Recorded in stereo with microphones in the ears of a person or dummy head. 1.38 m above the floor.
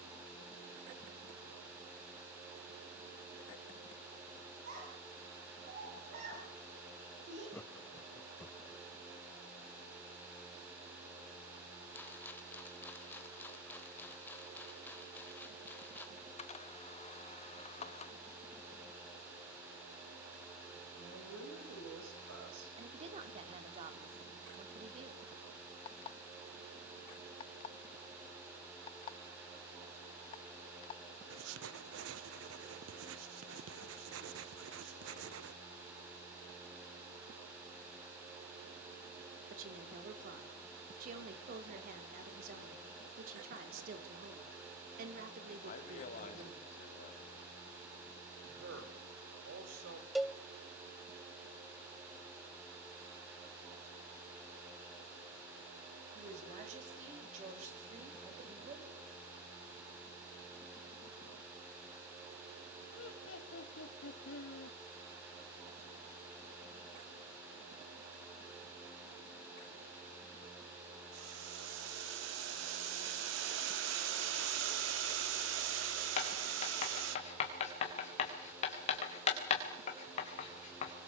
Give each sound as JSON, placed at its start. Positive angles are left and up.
{"t": 4.7, "sound": "a child speaking", "side_deg": -60, "distance_m": 8.5}
{"t": 7.5, "sound": "laughter", "side_deg": 15, "distance_m": 1.1}
{"t": 11.9, "sound": "a rattle", "side_deg": 15, "distance_m": 2.0}
{"t": 16.2, "sound": "a camera shutter", "side_deg": 35, "distance_m": 1.0}
{"t": 20.9, "sound": "a woman speaking", "side_deg": -85, "distance_m": 9.0}
{"t": 22.8, "sound": "a woman speaking", "side_deg": -35, "distance_m": 3.5}
{"t": 25.9, "sound": "an alarm clock", "side_deg": 40, "distance_m": 0.6}
{"t": 31.3, "sound": "writing", "side_deg": -80, "distance_m": 0.7}
{"t": 39.5, "sound": "a woman speaking", "side_deg": -55, "distance_m": 4.5}
{"t": 45.6, "sound": "a man speaking", "side_deg": 45, "distance_m": 3.5}
{"t": 48.5, "sound": "a man speaking", "side_deg": -80, "distance_m": 5.5}
{"t": 50.1, "sound": "a cowbell", "side_deg": 0, "distance_m": 0.5}
{"t": 56.1, "sound": "a woman speaking", "side_deg": -45, "distance_m": 8.0}
{"t": 62.9, "sound": "laughter", "side_deg": 85, "distance_m": 2.5}
{"t": 71.1, "sound": "boiling", "side_deg": -80, "distance_m": 3.5}
{"t": 76.2, "sound": "writing", "side_deg": 45, "distance_m": 3.5}